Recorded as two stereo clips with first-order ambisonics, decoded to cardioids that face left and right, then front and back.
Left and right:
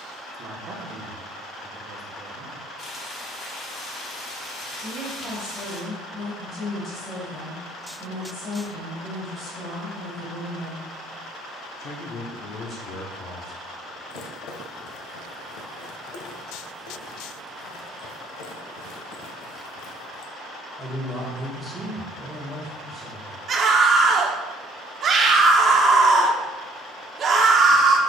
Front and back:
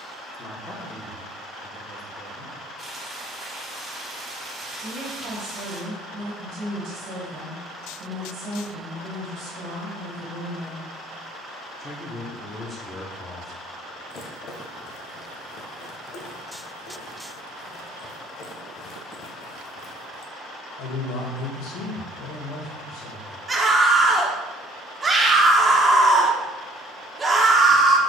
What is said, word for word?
Maka Three Castle, make two soda, make soda really strong and the woman. Try to win the lowest wear cost. I do not need to see very much to say.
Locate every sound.
0.3 s a man speaking: 60° right, 1.1 m
2.8 s frying: 110° left, 1.2 m
4.8 s a woman speaking: 150° left, 2.5 m
11.8 s a man speaking: 65° left, 0.8 m
14.1 s a rattle: 55° left, 0.8 m
20.8 s a man speaking: 5° left, 1.8 m
23.5 s a scream: 120° right, 0.9 m